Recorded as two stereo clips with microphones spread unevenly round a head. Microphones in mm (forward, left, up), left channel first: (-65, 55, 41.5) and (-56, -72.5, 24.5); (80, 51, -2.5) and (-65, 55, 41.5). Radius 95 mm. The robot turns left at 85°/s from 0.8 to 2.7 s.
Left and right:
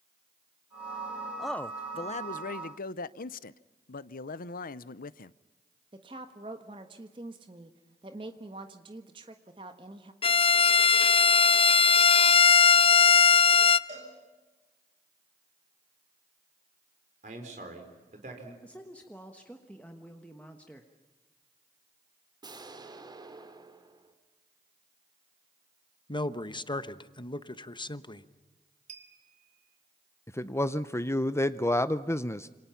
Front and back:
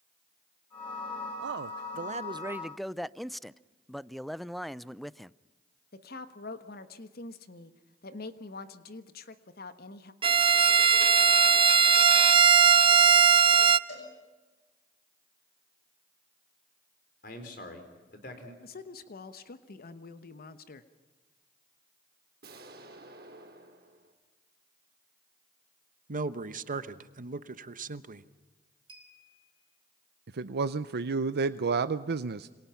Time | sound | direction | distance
1.4 | a man speaking | 165° right | 0.6 m
5.9 | a woman speaking | 25° right | 1.4 m
10.2 | a violin | 135° left | 0.7 m
13.9 | a cowbell | 30° right | 7 m
17.2 | a man speaking | 40° right | 4 m
18.6 | a man speaking | 10° left | 1.1 m
22.4 | an explosion | 145° right | 2 m
26.1 | a man speaking | 150° left | 1.0 m
28.9 | a clink | 115° right | 2.5 m
30.3 | a man speaking | 165° left | 0.6 m